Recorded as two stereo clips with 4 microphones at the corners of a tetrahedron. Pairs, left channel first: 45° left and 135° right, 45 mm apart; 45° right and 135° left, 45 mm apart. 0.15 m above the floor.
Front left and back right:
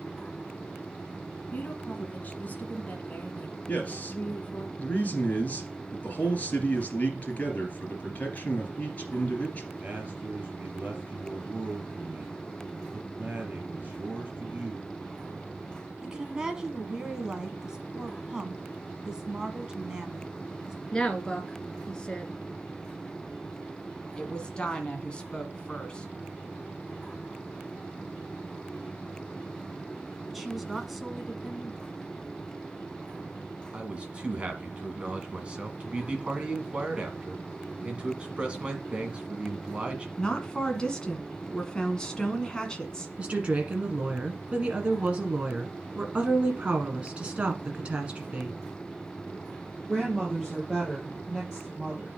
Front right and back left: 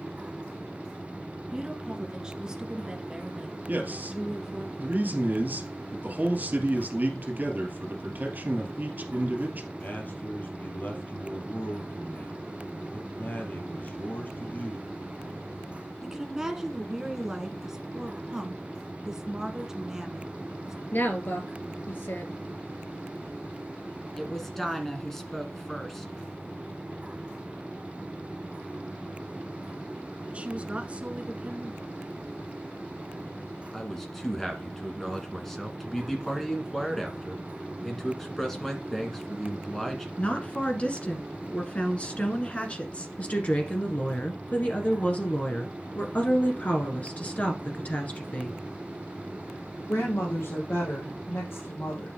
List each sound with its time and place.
1.5 s a woman speaking: 70° left, 1.8 m
3.7 s a man speaking: 95° left, 2.5 m
9.8 s a man speaking: 90° right, 3.5 m
16.0 s a woman speaking: straight behind, 1.5 m
20.9 s a woman speaking: 25° right, 1.8 m
24.2 s a woman speaking: 25° left, 1.4 m
30.3 s a woman speaking: 140° left, 1.3 m
33.7 s a man speaking: 120° right, 1.8 m
40.2 s a woman speaking: 10° right, 1.6 m
43.2 s a woman speaking: 80° right, 1.4 m
49.9 s a woman speaking: 55° right, 3 m